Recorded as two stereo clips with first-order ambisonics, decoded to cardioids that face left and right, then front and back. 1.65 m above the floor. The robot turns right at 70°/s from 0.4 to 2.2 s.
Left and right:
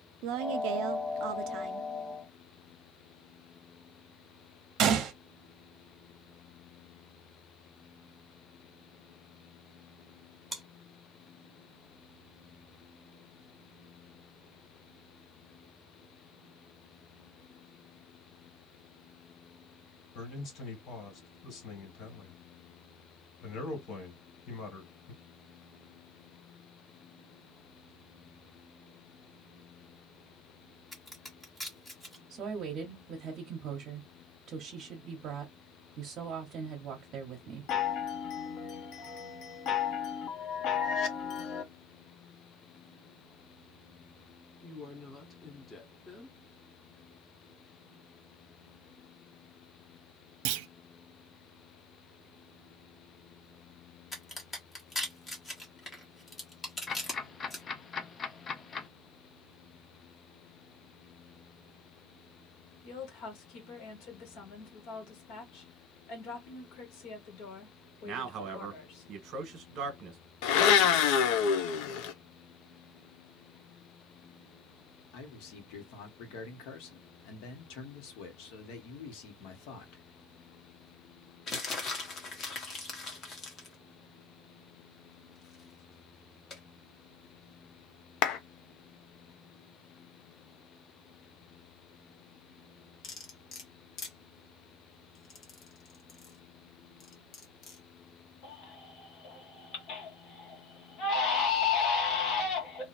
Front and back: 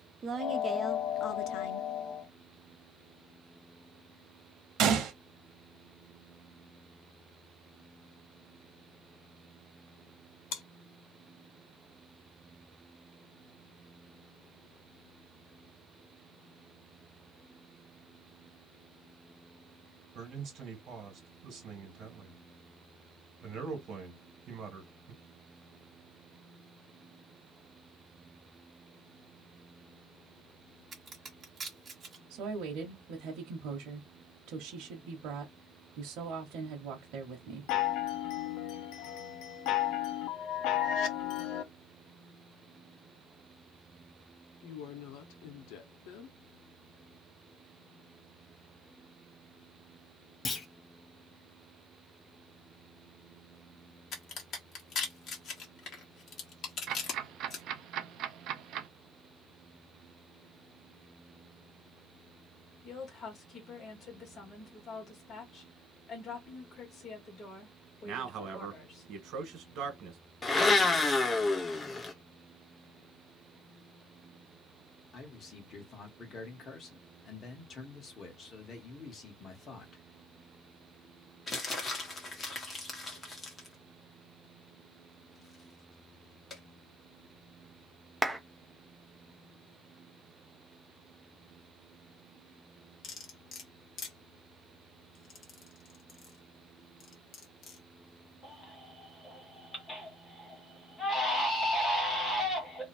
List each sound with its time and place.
0.2 s a woman speaking: 120° right, 0.7 m; by 1.9 s 15° right, 0.7 m
4.8 s a gunshot: 140° right, 0.9 m
10.5 s chewing: straight ahead, 1.3 m
20.1 s a man speaking: 135° left, 1.9 m
30.9 s a crack: 150° left, 1.6 m
32.3 s a woman speaking: 145° right, 1.0 m
37.7 s a chime: 40° left, 0.7 m
44.6 s a woman speaking: 20° left, 1.2 m
50.5 s a clunk: 75° right, 0.6 m
54.1 s a crack: 30° left, 1.3 m
56.9 s ticking: 150° left, 0.5 m
62.8 s a woman speaking: 65° left, 1.9 m
68.0 s a man speaking: 145° right, 1.3 m
70.4 s a blender: 80° left, 0.7 m
75.1 s a man speaking: 70° left, 1.6 m
81.5 s crumpling: 65° left, 1.3 m
88.2 s a clap: 100° left, 0.6 m
93.0 s cutlery clinking: 50° left, 1.2 m
98.4 s a baby crying: 80° left, 1.4 m